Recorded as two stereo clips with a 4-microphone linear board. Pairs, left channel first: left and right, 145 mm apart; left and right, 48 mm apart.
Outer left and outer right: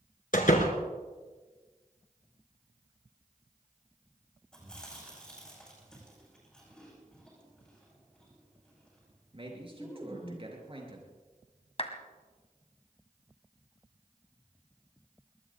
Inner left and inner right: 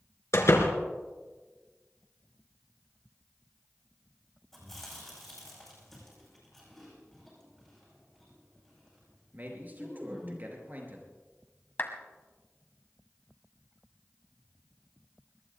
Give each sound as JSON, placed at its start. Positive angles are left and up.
{"t": 0.3, "sound": "a door slam", "side_deg": 70, "distance_m": 2.0}
{"t": 4.5, "sound": "chewing", "side_deg": 5, "distance_m": 10.0}
{"t": 9.3, "sound": "a man speaking", "side_deg": -40, "distance_m": 4.5}
{"t": 11.8, "sound": "a clap", "side_deg": 45, "distance_m": 1.7}